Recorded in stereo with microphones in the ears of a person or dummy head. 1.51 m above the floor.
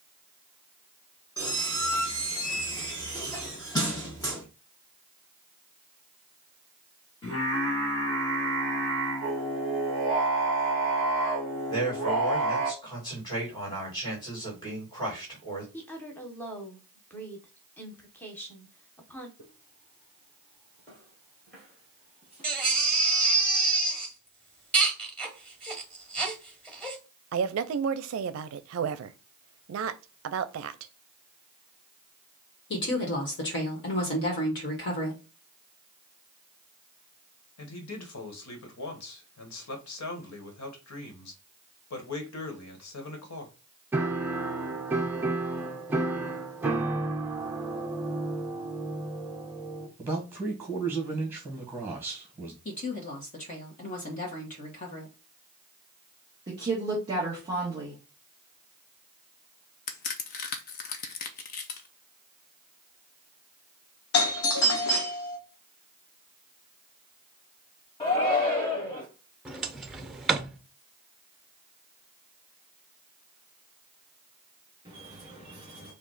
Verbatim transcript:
Therefore, let's concentrate on our chances of being crushed, or... He uttered a low, breathed imprecation upon... I have nothing more to say about it, however. Not about that. He too had lost the trail and was endeavoring to recover it. And he did fall asleep at once, and slept soundly without dreams, but waked early at seven o'clock. About three quarters of an inch from the cross was... He too had lost the trail and was endeavoring to recover it. The kid looked at her fondly.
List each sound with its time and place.
1.4 s a squeak: 10° left (ahead or behind), 0.6 m
7.2 s singing: 15° left (ahead or behind), 1.6 m
11.7 s a man speaking: 15° left (ahead or behind), 3 m
15.7 s a woman speaking: 5° left (ahead or behind), 1.1 m
19.4 s footsteps: 25° left (ahead or behind), 2 m; by 23.4 s 15° right (ahead or behind), 3 m
22.4 s a baby crying: 10° left (ahead or behind), 1.9 m
27.3 s a woman speaking: 65° right (ahead or behind), 0.6 m
32.7 s a woman speaking: 65° left (ahead or behind), 1.5 m
37.6 s a man speaking: 80° left, 1.4 m
43.9 s a piano: 10° right (ahead or behind), 0.7 m
50.0 s a man speaking: 10° right (ahead or behind), 1.9 m
52.6 s a woman speaking: 45° left (ahead or behind), 1.3 m
56.5 s a woman speaking: 20° right (ahead or behind), 2.5 m
59.9 s a crack: 35° left (ahead or behind), 0.5 m
64.1 s a doorbell: 65° left (ahead or behind), 1.2 m
68.0 s a shout: 30° left (ahead or behind), 0.9 m
69.5 s a sliding door: 5° right (ahead or behind), 0.7 m
74.8 s a squeak: 20° right (ahead or behind), 2.5 m